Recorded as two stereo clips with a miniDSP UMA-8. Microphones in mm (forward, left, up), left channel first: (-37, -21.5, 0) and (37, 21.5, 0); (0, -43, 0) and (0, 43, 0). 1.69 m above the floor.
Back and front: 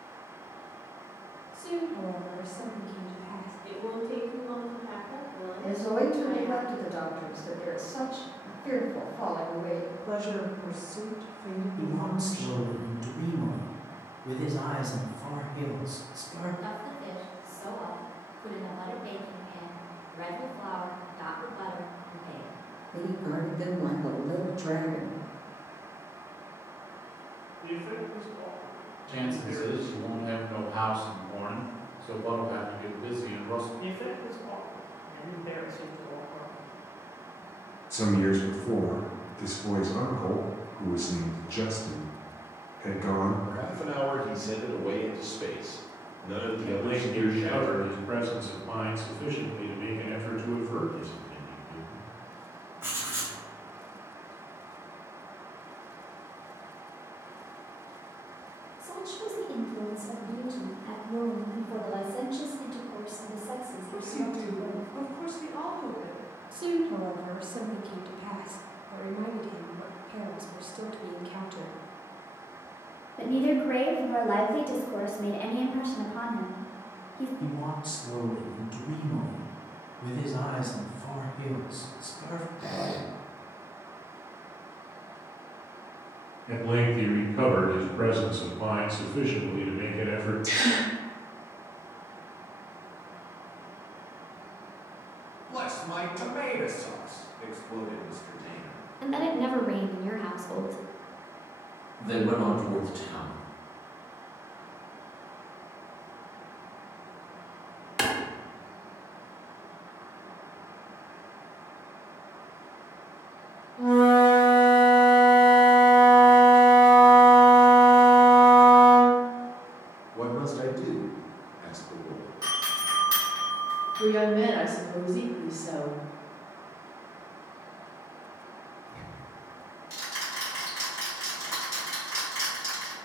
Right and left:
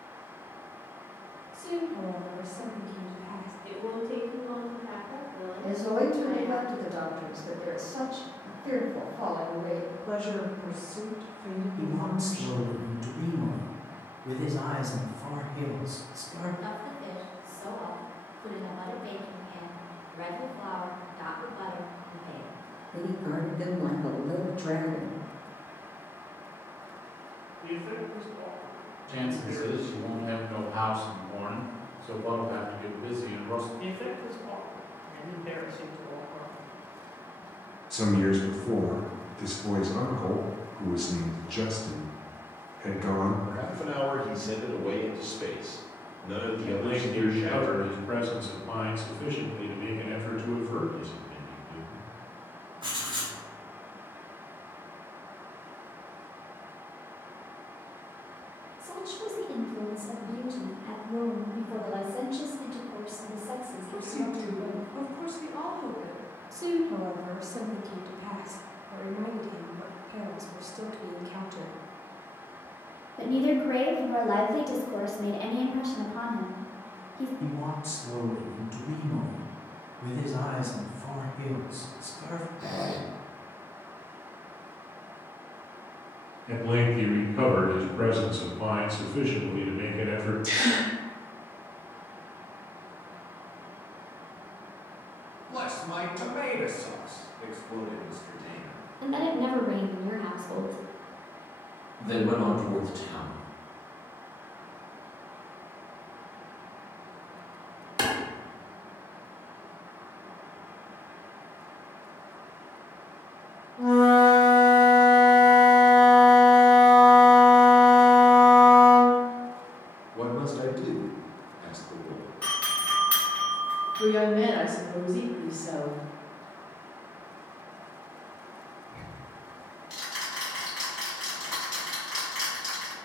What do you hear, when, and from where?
1.5 s a woman speaking: 5° left, 1.6 m
3.6 s a woman speaking: 20° right, 1.7 m
5.6 s a woman speaking: 130° left, 0.7 m
9.9 s a woman speaking: 15° right, 1.1 m
11.8 s a man speaking: 50° left, 0.8 m
16.6 s a woman speaking: 20° right, 1.4 m
22.9 s a woman speaking: 20° right, 0.8 m
27.6 s a man speaking: 20° right, 1.8 m
29.1 s a man speaking: 45° left, 1.0 m
33.8 s a man speaking: 165° right, 0.7 m
37.9 s a man speaking: 170° right, 0.6 m
43.4 s a man speaking: 10° right, 1.7 m
46.6 s a man speaking: 25° right, 1.0 m
52.8 s writing: 90° left, 0.8 m
58.8 s a woman speaking: 10° right, 1.6 m
63.9 s a woman speaking: 110° right, 0.6 m
66.5 s a woman speaking: 40° left, 0.5 m
73.2 s a woman speaking: 95° right, 0.7 m
77.4 s a man speaking: 150° right, 0.8 m
82.6 s a squeak: 70° right, 0.9 m
86.5 s a man speaking: 30° left, 1.3 m
90.4 s a gasp: 15° left, 1.7 m
95.5 s a man speaking: 75° right, 1.0 m
99.0 s a woman speaking: 120° left, 0.5 m
102.0 s a man speaking: 40° right, 1.6 m
108.0 s a clap: 115° left, 0.6 m
113.8 s a flute: 135° right, 0.9 m
120.1 s a man speaking: 100° right, 0.7 m
122.4 s a doorbell: 15° right, 1.2 m
124.0 s a woman speaking: 15° right, 1.1 m
128.9 s ticking: 15° left, 1.6 m